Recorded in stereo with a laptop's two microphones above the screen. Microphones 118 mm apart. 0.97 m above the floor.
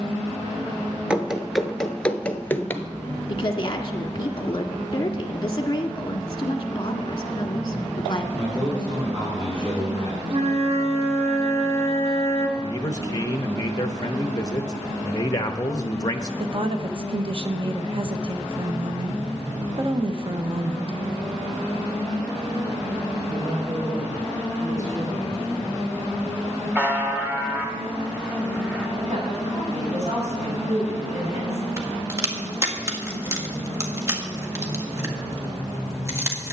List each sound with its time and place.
1.1 s running footsteps: 10° right (ahead or behind), 1.0 m; by 2.8 s 20° left (ahead or behind), 1.1 m
3.3 s a woman speaking: 35° left (ahead or behind), 1.6 m
8.4 s a man speaking: 50° right (ahead or behind), 3 m
10.3 s a flute: 55° right (ahead or behind), 1.5 m
12.6 s a man speaking: 30° left (ahead or behind), 0.9 m
16.4 s a woman speaking: 45° right (ahead or behind), 0.9 m
23.2 s a man speaking: 30° right (ahead or behind), 4 m
26.8 s a buzzer: 15° right (ahead or behind), 1.4 m
29.0 s a woman speaking: 65° right (ahead or behind), 6 m
31.8 s a crack: 20° right (ahead or behind), 1.7 m